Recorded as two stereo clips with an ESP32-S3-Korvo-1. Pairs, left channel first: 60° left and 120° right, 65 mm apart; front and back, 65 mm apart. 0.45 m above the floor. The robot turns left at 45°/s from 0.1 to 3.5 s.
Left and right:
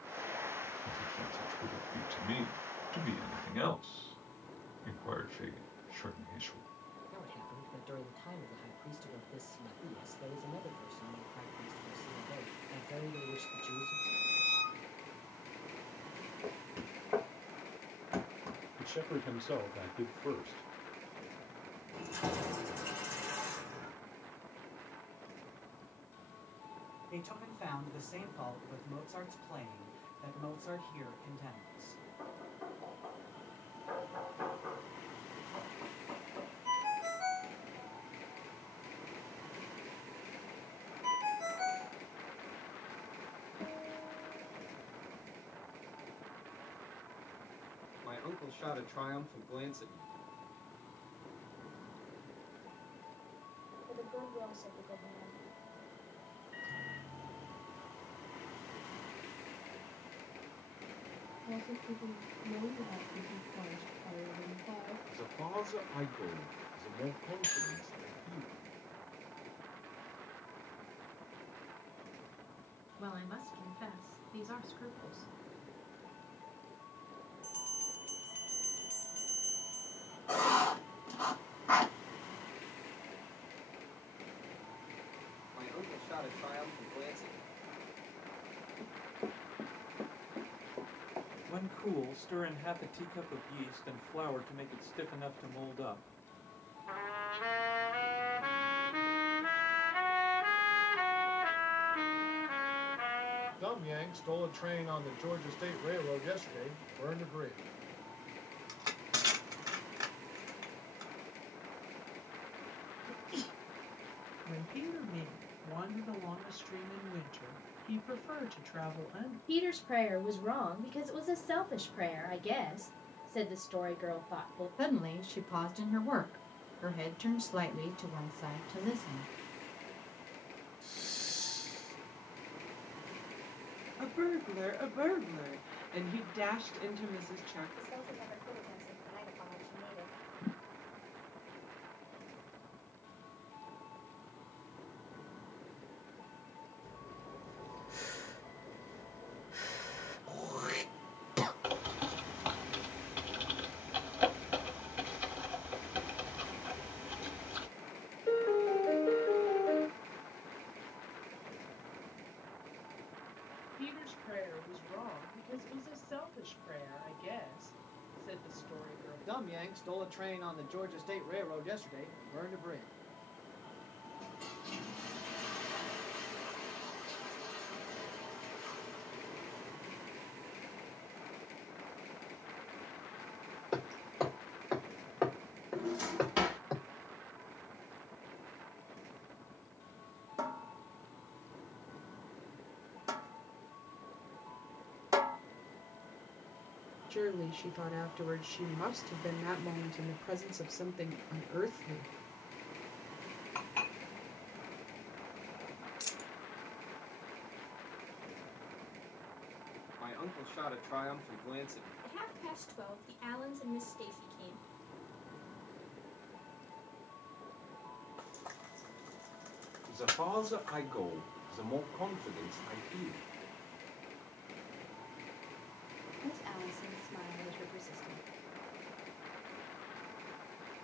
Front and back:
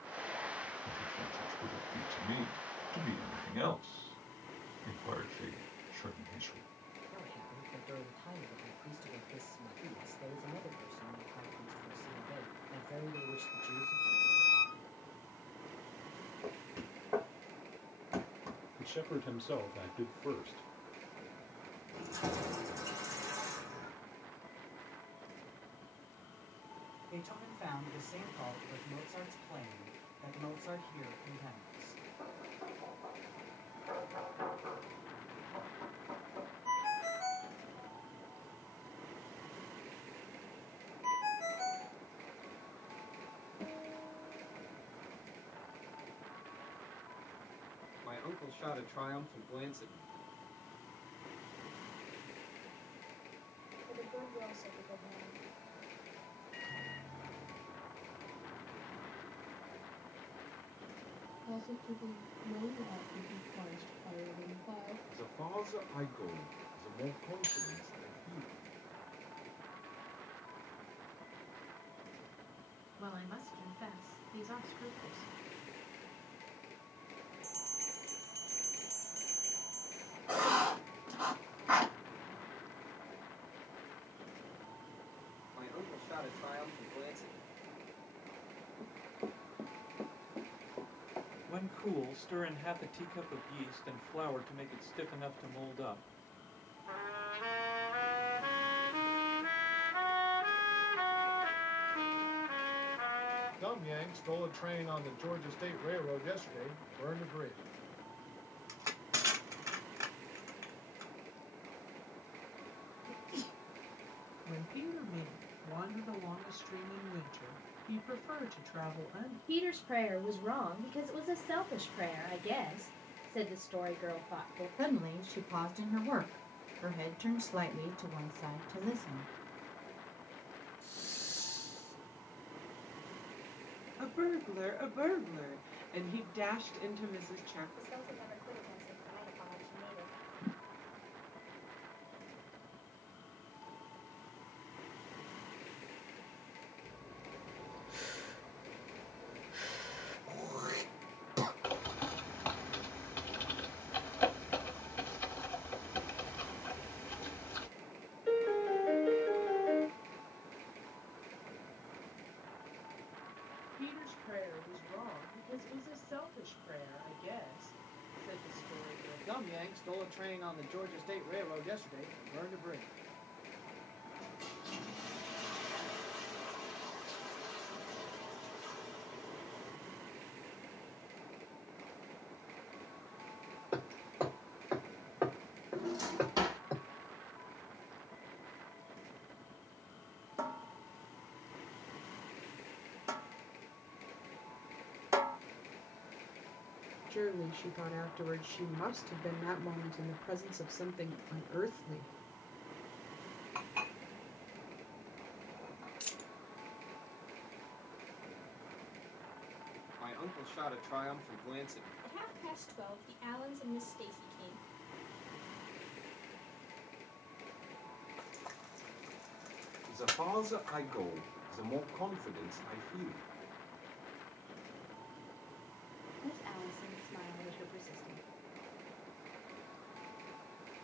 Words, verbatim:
What do you think it would be to me to be anything else? Inquired Fig, shrugging his shoulders. Now it happened that during the time of the high priesthood of this Matthias, there was another person like high priest who was seen dead, that very day which the Jews observed. The shepherd himself acted first. Beethoven found the same fault with Mozart's playing that Mozart here contends. My uncle shot a triumphant glance at me. For the goodwill, said the good man. Also to the young at Bishop Forest, fire number five. The farther I go, the more confidence I feel. Well, I must confess, these are scruples. My uncle shot a triumphant glance at me. When cool, stir in half a teacup of yeast and flour to make it stiff enough to mold up. Dumb Yank stole a train on the Georgia State Railroad yesterday and burned a bridge. When Peter Mink wandered along a stream in winter, he preferred to travel under... Peter's prayer was wrong because it was a selfish prayer, I guess, said the Story Girl thoughtfully. Suddenly she paused in her work, her head turned slightly to one side to listen. A burglar, a burglar! And he dashed into Missus Check. The Spencer never quit attempts since the night upon which he made it. Peter's prayer was wrong because it was a selfish prayer, I guess, said the Story Girl. Dumb Yank stole a train on the Georgia State Railroad yesterday and burned a bridge. Surely, she thought afterwards, she must have been that moment in the presence of something unearthly. My uncle shot a triumphant glance at me. At half past twelve, the Allens and Miss Stacy came. The farther I go, the more confidence I feel. Miss Allison smiled at her persistence.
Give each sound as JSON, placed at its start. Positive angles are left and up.
{"t": 0.8, "sound": "a man speaking", "azimuth_deg": -110, "distance_m": 1.9}
{"t": 7.1, "sound": "a man speaking", "azimuth_deg": 135, "distance_m": 1.6}
{"t": 13.1, "sound": "a violin", "azimuth_deg": 5, "distance_m": 0.7}
{"t": 16.4, "sound": "knocking", "azimuth_deg": -160, "distance_m": 1.5}
{"t": 18.8, "sound": "a man speaking", "azimuth_deg": -95, "distance_m": 1.3}
{"t": 21.9, "sound": "keys jangling", "azimuth_deg": -170, "distance_m": 1.2}
{"t": 27.1, "sound": "a man speaking", "azimuth_deg": 125, "distance_m": 2.5}
{"t": 32.2, "sound": "knocking", "azimuth_deg": 180, "distance_m": 1.6}
{"t": 36.6, "sound": "a ringtone", "azimuth_deg": -140, "distance_m": 1.1}
{"t": 43.6, "sound": "a guitar", "azimuth_deg": 55, "distance_m": 0.9}
{"t": 48.0, "sound": "a man speaking", "azimuth_deg": 30, "distance_m": 1.1}
{"t": 53.9, "sound": "a woman speaking", "azimuth_deg": 180, "distance_m": 1.6}
{"t": 56.5, "sound": "a microwave", "azimuth_deg": -85, "distance_m": 1.1}
{"t": 61.5, "sound": "a woman speaking", "azimuth_deg": 170, "distance_m": 1.7}
{"t": 65.1, "sound": "a man speaking", "azimuth_deg": -25, "distance_m": 0.8}
{"t": 67.4, "sound": "a bell", "azimuth_deg": 130, "distance_m": 1.1}
{"t": 73.0, "sound": "a woman speaking", "azimuth_deg": 125, "distance_m": 2.5}
{"t": 77.4, "sound": "a bell", "azimuth_deg": -60, "distance_m": 0.7}
{"t": 80.3, "sound": "writing", "azimuth_deg": 120, "distance_m": 2.0}
{"t": 85.5, "sound": "a man speaking", "azimuth_deg": 180, "distance_m": 2.0}
{"t": 88.8, "sound": "running footsteps", "azimuth_deg": 170, "distance_m": 0.7}
{"t": 91.5, "sound": "a man speaking", "azimuth_deg": 65, "distance_m": 1.1}
{"t": 96.9, "sound": "a trumpet", "azimuth_deg": 180, "distance_m": 1.6}
{"t": 103.6, "sound": "a man speaking", "azimuth_deg": -55, "distance_m": 1.0}
{"t": 108.7, "sound": "crushing", "azimuth_deg": -140, "distance_m": 1.0}
{"t": 113.1, "sound": "a sneeze", "azimuth_deg": 150, "distance_m": 1.7}
{"t": 114.5, "sound": "a woman speaking", "azimuth_deg": 160, "distance_m": 2.0}
{"t": 119.5, "sound": "a woman speaking", "azimuth_deg": 145, "distance_m": 0.9}
{"t": 124.8, "sound": "a woman speaking", "azimuth_deg": 140, "distance_m": 1.5}
{"t": 130.8, "sound": "a hiss", "azimuth_deg": -5, "distance_m": 1.0}
{"t": 134.0, "sound": "a woman speaking", "azimuth_deg": -150, "distance_m": 1.1}
{"t": 137.8, "sound": "a woman speaking", "azimuth_deg": 130, "distance_m": 2.5}
{"t": 140.4, "sound": "a thud", "azimuth_deg": 120, "distance_m": 0.6}
{"t": 146.8, "sound": "breathing", "azimuth_deg": 105, "distance_m": 1.3}
{"t": 150.3, "sound": "throat clearing", "azimuth_deg": 160, "distance_m": 0.5}
{"t": 151.6, "sound": "a bird", "azimuth_deg": -60, "distance_m": 0.7}
{"t": 158.3, "sound": "a piano", "azimuth_deg": 85, "distance_m": 1.2}
{"t": 163.8, "sound": "a woman speaking", "azimuth_deg": 145, "distance_m": 1.9}
{"t": 169.3, "sound": "a man speaking", "azimuth_deg": -150, "distance_m": 0.7}
{"t": 174.2, "sound": "a toilet flushing", "azimuth_deg": 110, "distance_m": 1.2}
{"t": 183.7, "sound": "hammering", "azimuth_deg": 160, "distance_m": 1.2}
{"t": 185.8, "sound": "a drawer", "azimuth_deg": 170, "distance_m": 1.7}
{"t": 190.4, "sound": "a cupboard door", "azimuth_deg": -140, "distance_m": 0.5}
{"t": 197.1, "sound": "a woman speaking", "azimuth_deg": -45, "distance_m": 0.8}
{"t": 203.6, "sound": "dishes clattering", "azimuth_deg": 125, "distance_m": 2.5}
{"t": 206.0, "sound": "a dropped coin", "azimuth_deg": 70, "distance_m": 0.6}
{"t": 210.0, "sound": "a man speaking", "azimuth_deg": 90, "distance_m": 1.1}
{"t": 212.0, "sound": "a woman speaking", "azimuth_deg": 130, "distance_m": 2.0}
{"t": 218.2, "sound": "frying", "azimuth_deg": -110, "distance_m": 1.4}
{"t": 219.9, "sound": "a man speaking", "azimuth_deg": -175, "distance_m": 1.5}
{"t": 226.2, "sound": "a woman speaking", "azimuth_deg": -25, "distance_m": 0.8}